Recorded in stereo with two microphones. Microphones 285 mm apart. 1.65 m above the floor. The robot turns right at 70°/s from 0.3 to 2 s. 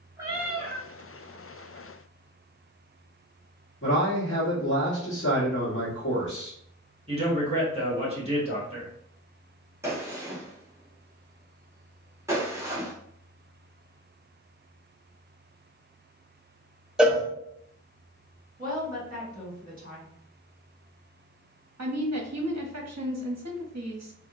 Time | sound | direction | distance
0.2 | a cat meowing | 15° right | 1.1 m
3.8 | a man speaking | 40° left (ahead or behind) | 1.4 m
7.1 | a man speaking | 20° right (ahead or behind) | 1.6 m
9.8 | a gunshot | 10° right (ahead or behind) | 0.9 m
17.0 | a cowbell | 5° right (ahead or behind) | 0.6 m
18.6 | a woman speaking | 30° right (ahead or behind) | 1.9 m
21.8 | a woman speaking | 60° right (ahead or behind) | 0.8 m